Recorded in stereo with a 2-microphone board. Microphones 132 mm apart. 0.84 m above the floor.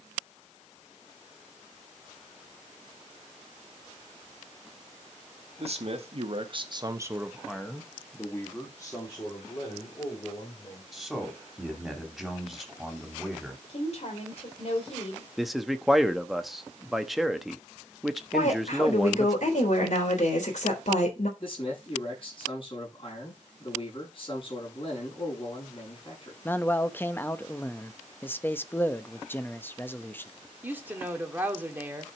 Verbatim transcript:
The smith erects some sort of iron, the weaver some sort of linen or woolen made. So, he admitted Jones's quondam wager. King Charming took no heed. This is required of us by charity, which injures Why, no one. How do we go anywhere nowadays except by... No the smith erects some sort of iron, the weaver some sort of linen or woolen manufacture. Manuel came out alone. His face glowed with generous resolution. Used to know the rouser there.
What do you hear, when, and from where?
5.6 s a man speaking: 50° right (ahead or behind), 1.8 m; by 10.8 s 35° left (ahead or behind), 4 m
10.9 s a man speaking: centre (ahead or behind), 3 m
13.7 s a woman speaking: 50° left (ahead or behind), 3.5 m
15.4 s a man speaking: centre (ahead or behind), 0.9 m
18.3 s a woman speaking: 65° left (ahead or behind), 3.5 m
21.4 s a man speaking: 40° left (ahead or behind), 7.5 m
26.4 s a man speaking: 15° left (ahead or behind), 0.7 m
30.6 s a woman speaking: 15° right (ahead or behind), 1.9 m